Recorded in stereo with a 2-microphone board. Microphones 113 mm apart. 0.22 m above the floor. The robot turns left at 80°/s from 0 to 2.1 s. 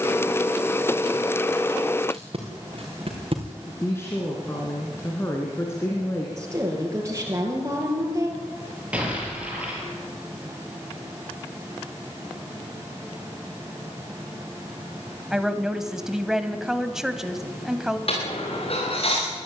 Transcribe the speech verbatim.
Be sure, Polly, to hurry, for it's getting late. Still, do you go to Schlangenbad on Monday? I wrote notices to be read in the colored churches and colored...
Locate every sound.
2.1 s tape being pulled: 50° right (ahead or behind), 4 m
3.7 s a woman speaking: 20° left (ahead or behind), 3 m
6.4 s a woman speaking: 25° right (ahead or behind), 5.5 m
8.9 s an explosion: 10° right (ahead or behind), 6.5 m
15.3 s a woman speaking: 5° right (ahead or behind), 1.4 m
18.1 s a dropped coin: 55° left (ahead or behind), 6 m